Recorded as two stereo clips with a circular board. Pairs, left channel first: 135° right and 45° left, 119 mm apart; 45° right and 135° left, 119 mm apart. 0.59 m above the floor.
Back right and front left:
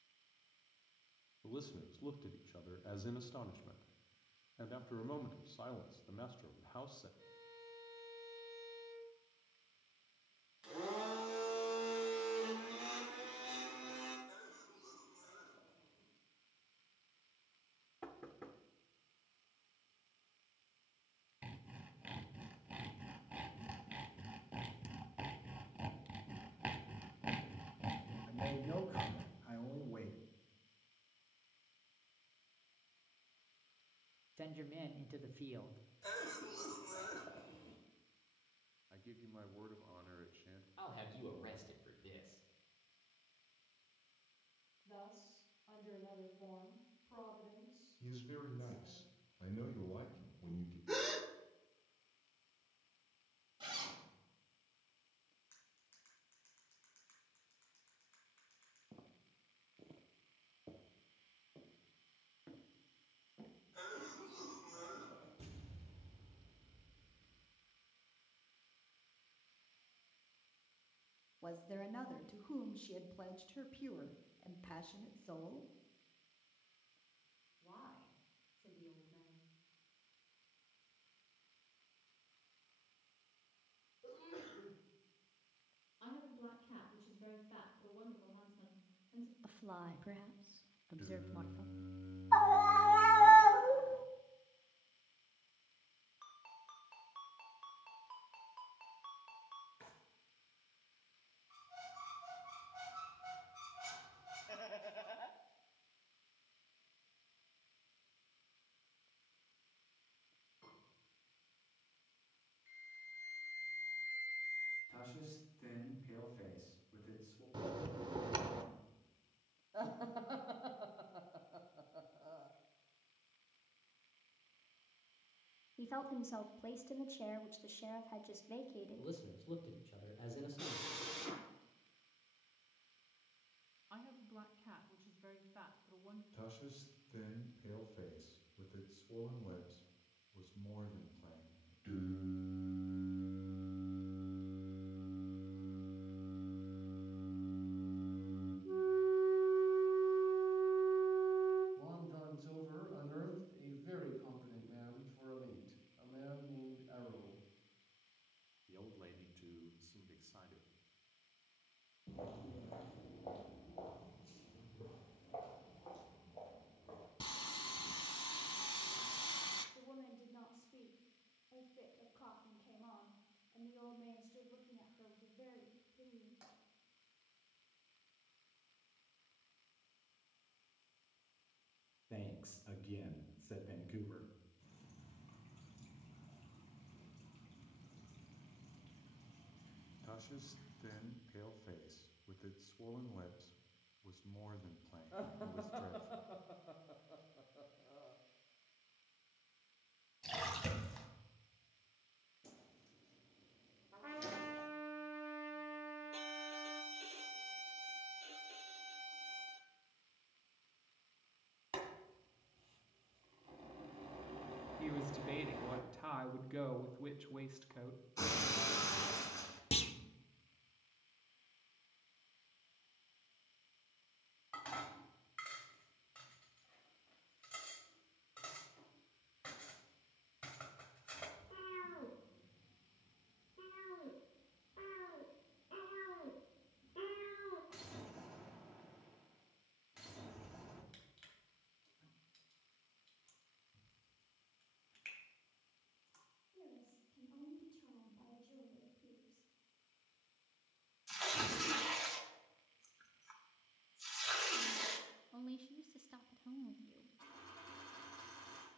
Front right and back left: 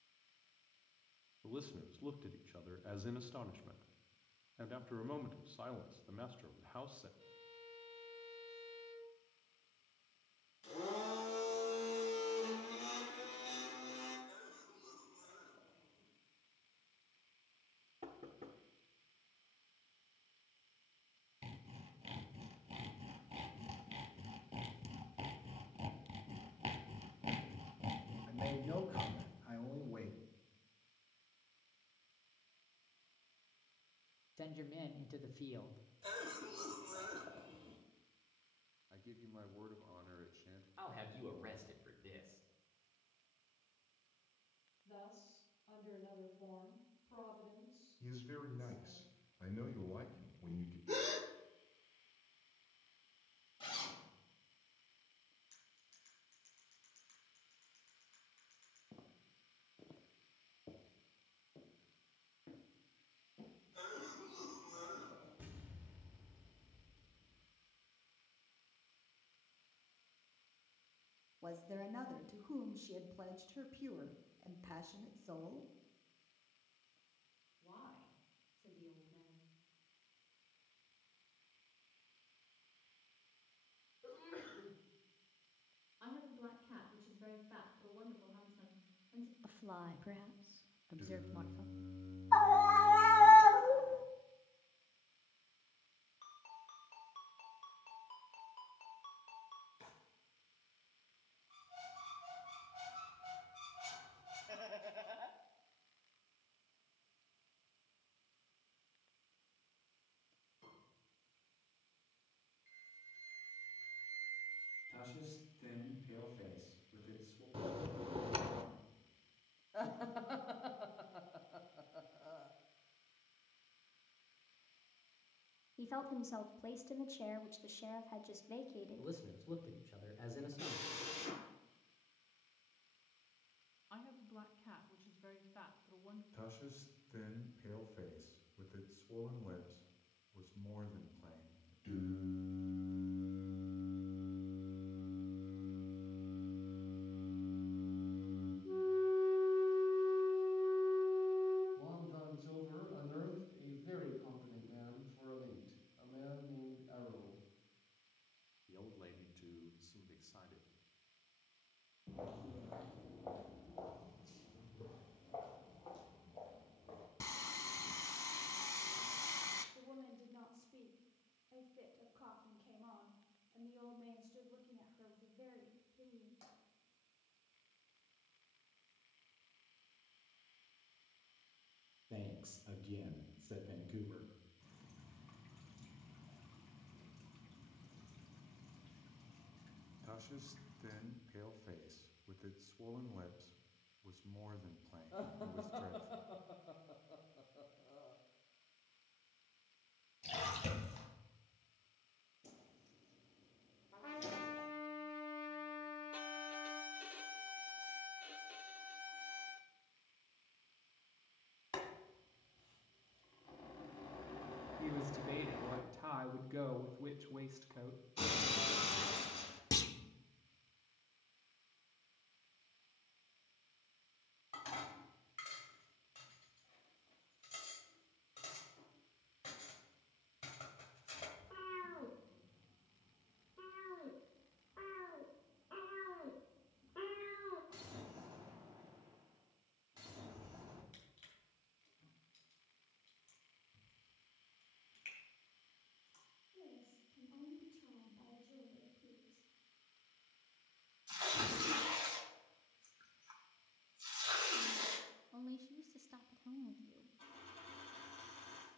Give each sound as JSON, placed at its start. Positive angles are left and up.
{"t": 1.4, "sound": "a man speaking", "azimuth_deg": -155, "distance_m": 0.8}
{"t": 7.2, "sound": "a violin", "azimuth_deg": 105, "distance_m": 0.7}
{"t": 10.6, "sound": "a blender", "azimuth_deg": -40, "distance_m": 4.0}
{"t": 14.3, "sound": "a cough", "azimuth_deg": -80, "distance_m": 3.0}
{"t": 18.0, "sound": "knocking", "azimuth_deg": 145, "distance_m": 0.7}
{"t": 21.4, "sound": "sawing", "azimuth_deg": 120, "distance_m": 0.7}
{"t": 28.3, "sound": "a man speaking", "azimuth_deg": -90, "distance_m": 1.1}
{"t": 34.4, "sound": "a man speaking", "azimuth_deg": -15, "distance_m": 0.7}
{"t": 36.0, "sound": "a cough", "azimuth_deg": 170, "distance_m": 2.5}
{"t": 38.9, "sound": "a man speaking", "azimuth_deg": 105, "distance_m": 0.8}
{"t": 40.8, "sound": "a man speaking", "azimuth_deg": -160, "distance_m": 1.5}
{"t": 44.9, "sound": "a woman speaking", "azimuth_deg": -65, "distance_m": 4.0}
{"t": 48.0, "sound": "a man speaking", "azimuth_deg": -110, "distance_m": 1.8}
{"t": 50.9, "sound": "a gasp", "azimuth_deg": 135, "distance_m": 1.2}
{"t": 53.6, "sound": "a zipper", "azimuth_deg": 0, "distance_m": 1.9}
{"t": 55.5, "sound": "cutlery clinking", "azimuth_deg": -65, "distance_m": 3.0}
{"t": 58.9, "sound": "footsteps", "azimuth_deg": 95, "distance_m": 1.4}
{"t": 63.7, "sound": "a cough", "azimuth_deg": -70, "distance_m": 3.0}
{"t": 65.4, "sound": "an explosion", "azimuth_deg": 60, "distance_m": 1.4}
{"t": 71.4, "sound": "a woman speaking", "azimuth_deg": 160, "distance_m": 0.8}
{"t": 77.6, "sound": "a woman speaking", "azimuth_deg": -60, "distance_m": 2.0}
{"t": 84.0, "sound": "a sneeze", "azimuth_deg": -120, "distance_m": 2.0}
{"t": 86.0, "sound": "a woman speaking", "azimuth_deg": -155, "distance_m": 1.8}
{"t": 89.4, "sound": "a woman speaking", "azimuth_deg": 95, "distance_m": 0.6}
{"t": 91.0, "sound": "singing", "azimuth_deg": 165, "distance_m": 1.1}
{"t": 92.3, "sound": "a scream", "azimuth_deg": -85, "distance_m": 0.8}
{"t": 96.2, "sound": "a ringtone", "azimuth_deg": -35, "distance_m": 1.7}
{"t": 99.8, "sound": "a drawer", "azimuth_deg": -60, "distance_m": 3.5}
{"t": 101.5, "sound": "a squeak", "azimuth_deg": 105, "distance_m": 2.0}
{"t": 104.5, "sound": "laughter", "azimuth_deg": 175, "distance_m": 0.8}
{"t": 110.6, "sound": "a piano", "azimuth_deg": -60, "distance_m": 5.0}
{"t": 112.7, "sound": "a flute", "azimuth_deg": -30, "distance_m": 2.0}
{"t": 114.9, "sound": "a man speaking", "azimuth_deg": -60, "distance_m": 5.5}
{"t": 117.5, "sound": "a bell", "azimuth_deg": 95, "distance_m": 0.7}
{"t": 119.7, "sound": "laughter", "azimuth_deg": 45, "distance_m": 1.1}
{"t": 125.8, "sound": "a woman speaking", "azimuth_deg": -85, "distance_m": 0.7}
{"t": 129.0, "sound": "a man speaking", "azimuth_deg": -110, "distance_m": 1.5}
{"t": 130.6, "sound": "a drill", "azimuth_deg": -50, "distance_m": 4.5}
{"t": 133.9, "sound": "a woman speaking", "azimuth_deg": 5, "distance_m": 0.8}
{"t": 136.3, "sound": "a man speaking", "azimuth_deg": -110, "distance_m": 1.7}
{"t": 141.8, "sound": "singing", "azimuth_deg": -30, "distance_m": 3.5}
{"t": 148.7, "sound": "a flute", "azimuth_deg": -10, "distance_m": 1.4}
{"t": 151.8, "sound": "a man speaking", "azimuth_deg": -10, "distance_m": 3.5}
{"t": 158.7, "sound": "a man speaking", "azimuth_deg": -5, "distance_m": 1.0}
{"t": 162.1, "sound": "footsteps", "azimuth_deg": -150, "distance_m": 1.0}
{"t": 167.2, "sound": "sawing", "azimuth_deg": -105, "distance_m": 0.7}
{"t": 169.8, "sound": "a woman speaking", "azimuth_deg": 175, "distance_m": 1.3}
{"t": 176.4, "sound": "tapping", "azimuth_deg": -40, "distance_m": 3.5}
{"t": 182.1, "sound": "a man speaking", "azimuth_deg": 155, "distance_m": 1.3}
{"t": 184.6, "sound": "dripping", "azimuth_deg": -135, "distance_m": 3.0}
{"t": 190.0, "sound": "a man speaking", "azimuth_deg": -175, "distance_m": 0.7}
{"t": 195.1, "sound": "laughter", "azimuth_deg": -65, "distance_m": 0.9}
{"t": 200.2, "sound": "a splash", "azimuth_deg": -50, "distance_m": 1.9}
{"t": 202.4, "sound": "a whoosh", "azimuth_deg": -50, "distance_m": 5.0}
{"t": 203.9, "sound": "a trumpet", "azimuth_deg": -15, "distance_m": 1.3}
{"t": 206.1, "sound": "a violin", "azimuth_deg": 60, "distance_m": 0.6}
{"t": 211.7, "sound": "boiling", "azimuth_deg": 5, "distance_m": 2.0}
{"t": 214.8, "sound": "a man speaking", "azimuth_deg": 120, "distance_m": 0.8}
{"t": 218.2, "sound": "breaking glass", "azimuth_deg": -75, "distance_m": 1.2}
{"t": 219.7, "sound": "a clunk", "azimuth_deg": -105, "distance_m": 0.6}
{"t": 224.5, "sound": "dishes clattering", "azimuth_deg": -55, "distance_m": 1.5}
{"t": 231.4, "sound": "a cat meowing", "azimuth_deg": -120, "distance_m": 2.5}
{"t": 237.7, "sound": "an explosion", "azimuth_deg": 125, "distance_m": 1.5}
{"t": 240.9, "sound": "crushing", "azimuth_deg": -50, "distance_m": 3.0}
{"t": 246.5, "sound": "a woman speaking", "azimuth_deg": -80, "distance_m": 4.0}
{"t": 251.1, "sound": "tearing paper", "azimuth_deg": 135, "distance_m": 1.5}
{"t": 255.3, "sound": "a woman speaking", "azimuth_deg": 115, "distance_m": 0.6}
{"t": 257.2, "sound": "a dropped coin", "azimuth_deg": -75, "distance_m": 4.5}